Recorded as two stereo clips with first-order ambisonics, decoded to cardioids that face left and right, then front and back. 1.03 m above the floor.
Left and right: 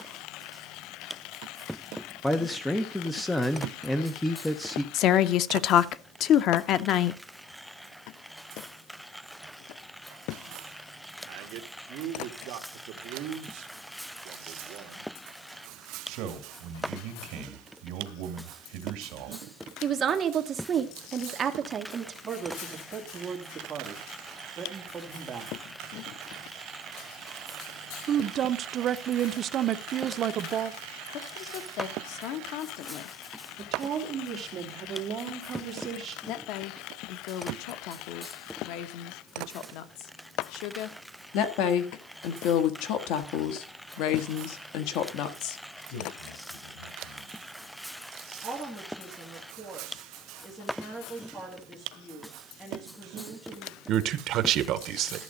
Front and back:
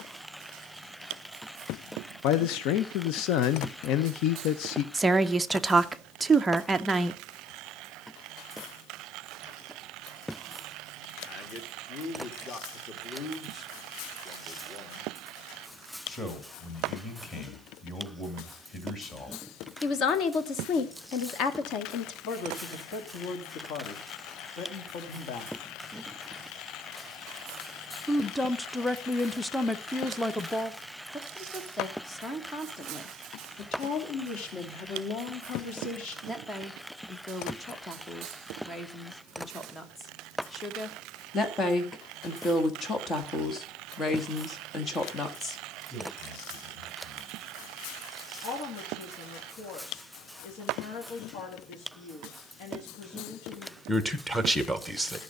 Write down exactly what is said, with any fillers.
By the strength of the sun and the heat that sea... Sarah used to talk to her at night. I get through with Doctor Blues. So, when evening came, the old woman hid herself. He was unable to sleep, and his appetite into... Margaret took a step towards the cottage, Breton pulled him back. Food dumped directly into stomach feels like a ball. Pictures of folk sung constantly. The tall Englishman had a long conversation. Net bay and filled with chopped apples, raisins, and chopped nuts. Sugar. Net bake and fill with chopped apples, raisins, and chopped nuts. Automatism, of course, is inherently part of this view, and is presumed to be... You're too touchy about these things.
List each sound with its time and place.
2.2 s a man speaking: 5° left, 0.6 m
4.9 s a woman speaking: 100° left, 0.5 m
11.3 s a man speaking: 60° right, 1.6 m
16.1 s a man speaking: 65° right, 2.5 m
19.8 s a woman speaking: 35° right, 1.1 m
22.2 s a man speaking: 20° right, 1.9 m
28.1 s a woman speaking: 85° right, 0.5 m
31.1 s a woman speaking: 75° left, 1.3 m
33.6 s a woman speaking: 30° right, 2.5 m
36.3 s a woman speaking: 80° left, 1.0 m
41.3 s a woman speaking: 65° left, 1.3 m
45.8 s a man speaking: 100° left, 8.5 m
48.4 s a woman speaking: 10° left, 2 m
53.9 s a man speaking: 85° right, 0.8 m